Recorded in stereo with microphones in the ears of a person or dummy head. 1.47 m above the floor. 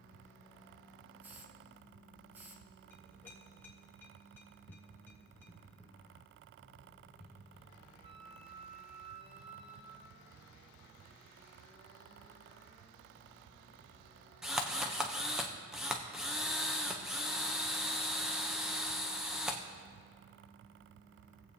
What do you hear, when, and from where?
1.2 s a hiss: 10° right (ahead or behind), 1.0 m
2.9 s a clink: 10° left (ahead or behind), 1.6 m
4.7 s footsteps: 20° left (ahead or behind), 1.5 m; by 7.7 s 30° right (ahead or behind), 4 m
8.0 s a flute: 30° right (ahead or behind), 1.1 m
14.4 s a drill: 5° right (ahead or behind), 0.6 m